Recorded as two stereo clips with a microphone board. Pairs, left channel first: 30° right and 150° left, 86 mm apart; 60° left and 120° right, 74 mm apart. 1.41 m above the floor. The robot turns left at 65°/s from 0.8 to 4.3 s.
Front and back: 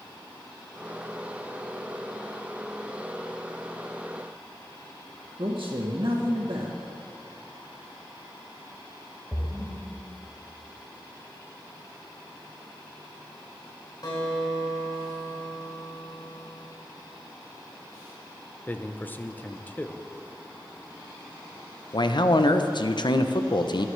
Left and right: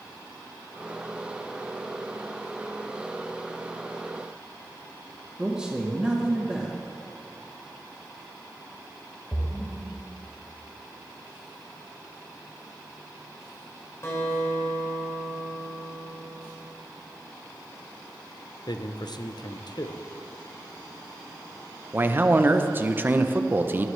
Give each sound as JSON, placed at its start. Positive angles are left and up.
{"t": 5.4, "sound": "a man speaking", "azimuth_deg": 160, "distance_m": 2.0}
{"t": 9.3, "sound": "a splash", "azimuth_deg": 50, "distance_m": 1.3}
{"t": 14.0, "sound": "a guitar", "azimuth_deg": 10, "distance_m": 2.5}
{"t": 18.7, "sound": "a man speaking", "azimuth_deg": 40, "distance_m": 0.6}
{"t": 21.9, "sound": "a man speaking", "azimuth_deg": -60, "distance_m": 0.7}